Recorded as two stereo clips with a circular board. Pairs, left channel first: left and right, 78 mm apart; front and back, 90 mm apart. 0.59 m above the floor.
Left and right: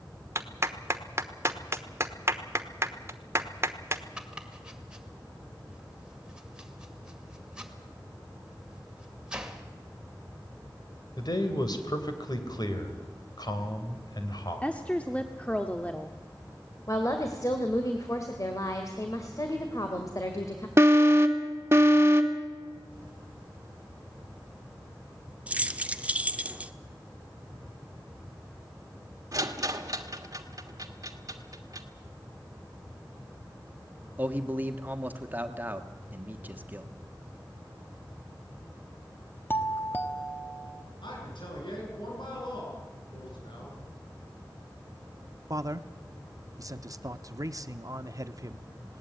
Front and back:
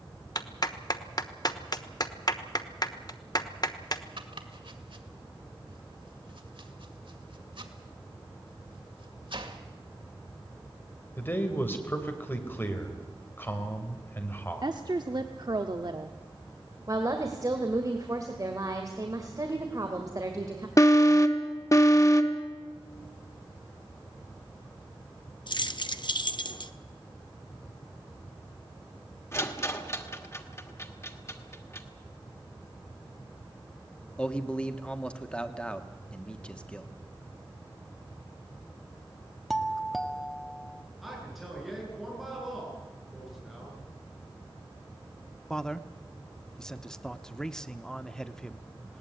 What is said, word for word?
The day was perfectly clear, calm, and hot. Esther's lip curled a little. While love is still the moving force of their lives, they must study the problems that are due to come. Oh, he believed almost without doubt in Meech's guilt. I can tell you ain't one mile off. Father, he sent his thoughts racing on ahead of him.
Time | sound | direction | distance
0.3 | a clap | 35° right | 1.1 m
4.2 | chopping | 170° right | 2.0 m
11.2 | a man speaking | 65° left | 2.5 m
14.6 | a woman speaking | 160° left | 1.0 m
16.9 | a woman speaking | 135° left | 2.0 m
20.8 | an alarm | 40° right | 1.2 m
25.5 | keys jangling | 20° right | 0.9 m
29.3 | a rattle | 55° right | 1.5 m
34.2 | a man speaking | 60° right | 1.3 m
39.5 | a doorbell | 85° left | 1.1 m
41.0 | a man speaking | 90° left | 8.5 m
45.5 | a man speaking | 80° right | 0.9 m